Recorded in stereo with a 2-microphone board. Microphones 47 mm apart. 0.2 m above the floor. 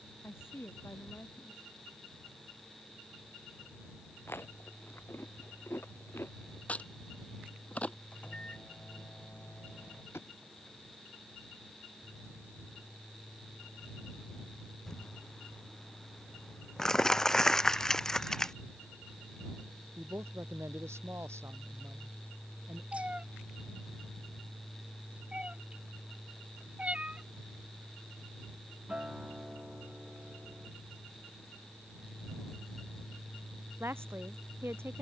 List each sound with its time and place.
0.2 s a woman speaking: 55° left (ahead or behind)
4.3 s chewing: 55° left (ahead or behind)
6.7 s a crack: 30° left (ahead or behind)
8.1 s a microwave: 25° left (ahead or behind)
10.1 s a thud: 60° left (ahead or behind)
14.9 s crumpling: 10° left (ahead or behind)
20.0 s a man speaking: 65° right (ahead or behind)
22.9 s a cat meowing: 25° right (ahead or behind)
28.9 s a guitar: 25° right (ahead or behind)
33.8 s a woman speaking: 55° right (ahead or behind)